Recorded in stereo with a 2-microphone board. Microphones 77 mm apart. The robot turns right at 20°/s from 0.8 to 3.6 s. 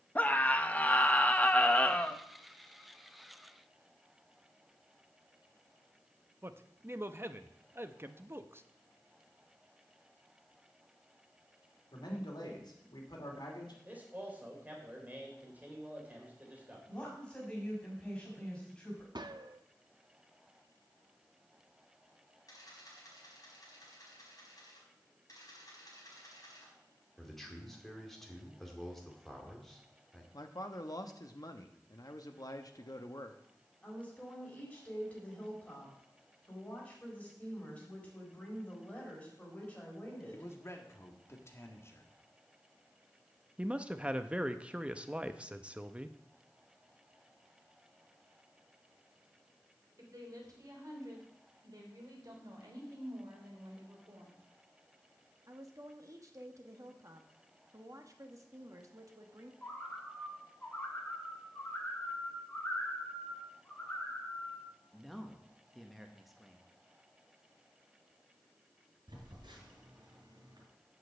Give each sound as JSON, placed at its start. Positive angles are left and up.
{"t": 0.1, "sound": "a scream", "side_deg": 20, "distance_m": 0.7}
{"t": 6.4, "sound": "a man speaking", "side_deg": -30, "distance_m": 0.6}
{"t": 11.9, "sound": "a man speaking", "side_deg": 70, "distance_m": 3.0}
{"t": 13.8, "sound": "a man speaking", "side_deg": -20, "distance_m": 3.5}
{"t": 16.9, "sound": "a woman speaking", "side_deg": 15, "distance_m": 4.5}
{"t": 19.1, "sound": "a gunshot", "side_deg": -70, "distance_m": 0.7}
{"t": 22.5, "sound": "a camera shutter", "side_deg": 50, "distance_m": 4.5}
{"t": 27.2, "sound": "a man speaking", "side_deg": 5, "distance_m": 2.5}
{"t": 30.3, "sound": "a man speaking", "side_deg": 55, "distance_m": 0.8}
{"t": 33.8, "sound": "a woman speaking", "side_deg": 20, "distance_m": 4.5}
{"t": 40.3, "sound": "a man speaking", "side_deg": 35, "distance_m": 1.7}
{"t": 43.6, "sound": "a man speaking", "side_deg": -15, "distance_m": 0.5}
{"t": 50.0, "sound": "a woman speaking", "side_deg": -55, "distance_m": 3.0}
{"t": 55.5, "sound": "a woman speaking", "side_deg": -45, "distance_m": 1.3}
{"t": 59.6, "sound": "a bird", "side_deg": 25, "distance_m": 3.0}
{"t": 64.9, "sound": "a man speaking", "side_deg": 0, "distance_m": 1.1}
{"t": 69.1, "sound": "a phone buzzing", "side_deg": -80, "distance_m": 3.0}